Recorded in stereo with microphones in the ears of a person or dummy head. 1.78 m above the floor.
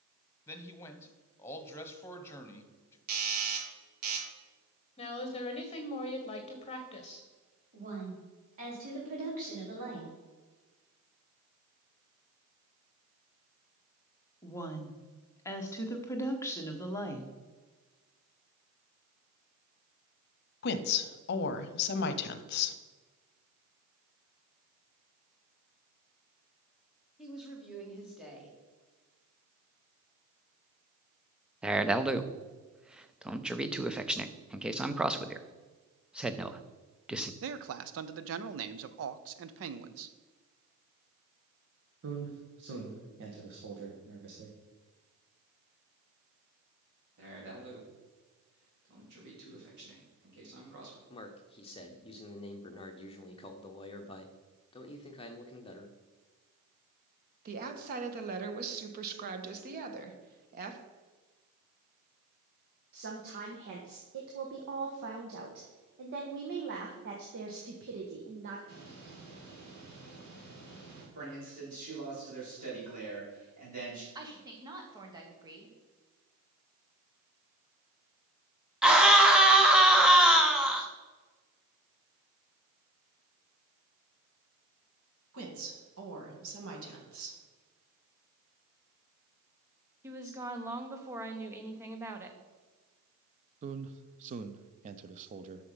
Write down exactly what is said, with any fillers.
Then he went, all dressed for a journey. Now, is there anything more you'd like to practice? one. As to the production of a light. one. As to the production of the light. Quints, or semitenths. He was reviewing his day. There, that'll do. Don't you be too affectionate, in case I'm cross with you, said Noah. Dissing. They are classed under the general names of auks and penguins. Boom, soon, answered the soldier nervously. There, that'll do. Don't you be too affectionate, in case I'm cross with you. Mark, he said, using the name Bernard usually called the lawyer by. Don't you think I am looking better? The outside of the letter was superscribed as the other. F. Some time hence it will be all found out, and then we may laugh at their stupidity in not. For an instant, she lost to their steady glare, and then she... I should think not, Thorndyke agreed. Ah! Quints, or semitenths. He was gone long before I knew anything about it. Soon, soon, answered the soldier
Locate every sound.
0.5 s a man speaking: 15° left (ahead or behind), 1.1 m
3.1 s a doorbell: 50° right (ahead or behind), 1.7 m
5.0 s a woman speaking: 40° left (ahead or behind), 1.4 m
7.7 s a woman speaking: 45° right (ahead or behind), 4 m
14.4 s a woman speaking: 20° left (ahead or behind), 1.1 m
20.6 s a woman speaking: 55° left (ahead or behind), 0.7 m
27.2 s a woman speaking: centre (ahead or behind), 2.5 m
31.6 s a man speaking: centre (ahead or behind), 0.5 m
37.4 s a man speaking: 75° right (ahead or behind), 0.7 m
42.0 s a man speaking: 70° right (ahead or behind), 1.5 m
47.2 s a man speaking: 65° right (ahead or behind), 3 m
51.1 s a man speaking: 35° left (ahead or behind), 1.0 m
57.5 s a woman speaking: 50° right (ahead or behind), 1.3 m
62.9 s a woman speaking: 60° right (ahead or behind), 1.3 m
68.7 s a hiss: 70° right (ahead or behind), 4.5 m
71.2 s a man speaking: 50° right (ahead or behind), 4 m
74.2 s a woman speaking: 20° right (ahead or behind), 1.3 m
78.8 s a scream: centre (ahead or behind), 1.2 m
85.3 s a woman speaking: 80° right, 2.5 m
90.0 s a woman speaking: 10° right (ahead or behind), 1.1 m
93.6 s a man speaking: 40° right (ahead or behind), 0.7 m